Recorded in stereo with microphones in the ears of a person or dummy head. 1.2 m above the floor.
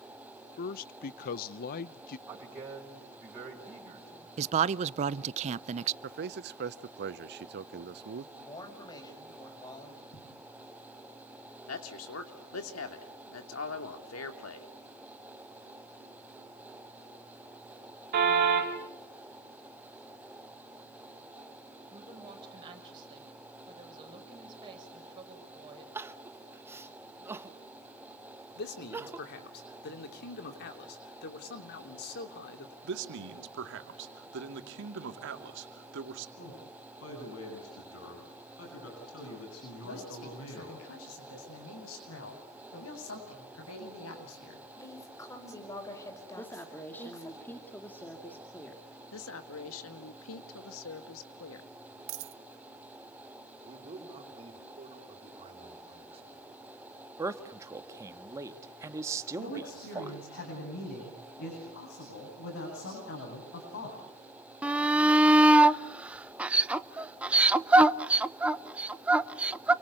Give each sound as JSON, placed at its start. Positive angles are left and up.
{"t": 0.6, "sound": "a man speaking", "side_deg": 50, "distance_m": 0.5}
{"t": 2.3, "sound": "a man speaking", "side_deg": -15, "distance_m": 6.0}
{"t": 4.4, "sound": "a man speaking", "side_deg": -35, "distance_m": 0.5}
{"t": 6.0, "sound": "a man speaking", "side_deg": -50, "distance_m": 0.8}
{"t": 8.4, "sound": "a man speaking", "side_deg": 20, "distance_m": 6.0}
{"t": 10.1, "sound": "a thud", "side_deg": 55, "distance_m": 7.0}
{"t": 11.7, "sound": "a man speaking", "side_deg": 85, "distance_m": 3.0}
{"t": 18.1, "sound": "a car horn", "side_deg": -50, "distance_m": 3.5}
{"t": 21.9, "sound": "a woman speaking", "side_deg": -30, "distance_m": 7.0}
{"t": 25.9, "sound": "crying", "side_deg": -10, "distance_m": 1.2}
{"t": 28.6, "sound": "a man speaking", "side_deg": 60, "distance_m": 2.5}
{"t": 32.8, "sound": "a man speaking", "side_deg": -65, "distance_m": 2.0}
{"t": 36.4, "sound": "a man speaking", "side_deg": 90, "distance_m": 8.5}
{"t": 39.8, "sound": "a man speaking", "side_deg": 85, "distance_m": 8.5}
{"t": 44.8, "sound": "a woman speaking", "side_deg": 15, "distance_m": 6.5}
{"t": 46.4, "sound": "a woman speaking", "side_deg": 10, "distance_m": 2.0}
{"t": 49.1, "sound": "a woman speaking", "side_deg": 75, "distance_m": 2.0}
{"t": 52.1, "sound": "a dropped coin", "side_deg": -70, "distance_m": 1.1}
{"t": 53.6, "sound": "a man speaking", "side_deg": -30, "distance_m": 5.0}
{"t": 57.2, "sound": "a man speaking", "side_deg": -20, "distance_m": 1.5}
{"t": 59.4, "sound": "a man speaking", "side_deg": 75, "distance_m": 9.0}
{"t": 64.6, "sound": "a shout", "side_deg": -10, "distance_m": 0.7}